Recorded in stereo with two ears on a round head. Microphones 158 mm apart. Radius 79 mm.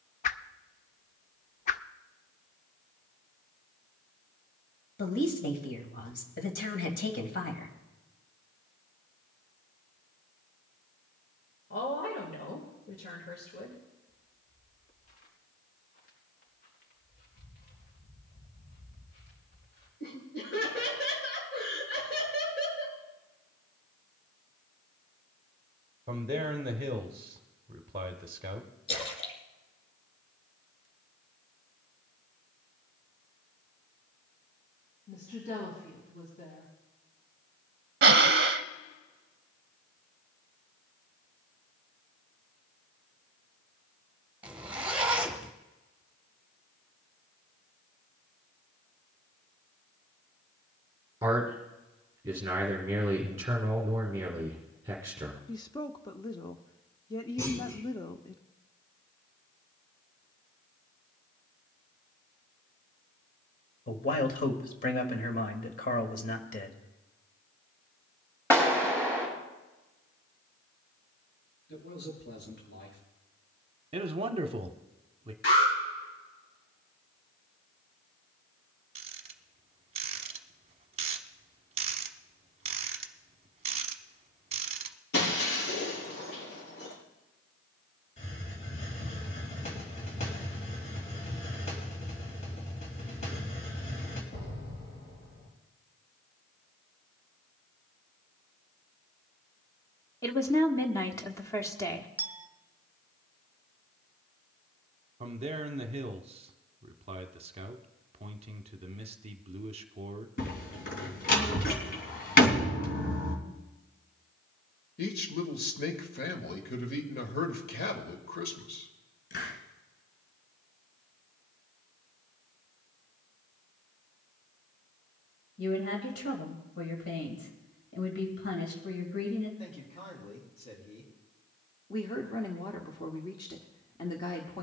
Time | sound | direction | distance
0.2 | a whoosh | 45° left (ahead or behind) | 0.5 m
5.0 | a woman speaking | 60° left (ahead or behind) | 2.5 m
11.7 | a woman speaking | 55° left (ahead or behind) | 2.5 m
14.1 | footsteps | 40° left (ahead or behind) | 3.5 m
20.0 | laughter | 65° left (ahead or behind) | 8.5 m
26.1 | a man speaking | 25° right (ahead or behind) | 1.0 m
28.9 | a splash | 35° left (ahead or behind) | 2.5 m
35.1 | a woman speaking | 45° left (ahead or behind) | 3.5 m
38.0 | breathing | 60° right (ahead or behind) | 0.6 m
44.4 | a zipper | 10° right (ahead or behind) | 1.8 m
51.2 | a man speaking | 15° right (ahead or behind) | 1.8 m
55.5 | a woman speaking | 25° left (ahead or behind) | 0.7 m
57.4 | a clunk | 20° left (ahead or behind) | 7 m
63.9 | a man speaking | 50° left (ahead or behind) | 1.8 m
68.5 | a clap | 15° left (ahead or behind) | 7 m
71.7 | a man speaking | 70° left (ahead or behind) | 7.5 m
73.9 | a man speaking | 35° right (ahead or behind) | 0.9 m
75.4 | an alarm | 80° left | 9 m
79.0 | a rattle | 35° right (ahead or behind) | 0.9 m
85.1 | breaking glass | 70° left (ahead or behind) | 6.5 m
88.2 | a hiss | 40° left (ahead or behind) | 4 m
94.3 | an explosion | 70° left (ahead or behind) | 8 m
100.2 | a woman speaking | 20° left (ahead or behind) | 1.2 m
102.2 | a clink | 10° right (ahead or behind) | 0.7 m
105.2 | a man speaking | 35° right (ahead or behind) | 0.9 m
110.4 | a door slam | 55° left (ahead or behind) | 3 m
115.0 | a man speaking | 60° left (ahead or behind) | 1.9 m
119.3 | a hiss | 60° left (ahead or behind) | 2 m
125.6 | a woman speaking | 65° left (ahead or behind) | 2.5 m
129.6 | a man speaking | 35° left (ahead or behind) | 4.5 m
131.9 | a woman speaking | 25° left (ahead or behind) | 1.3 m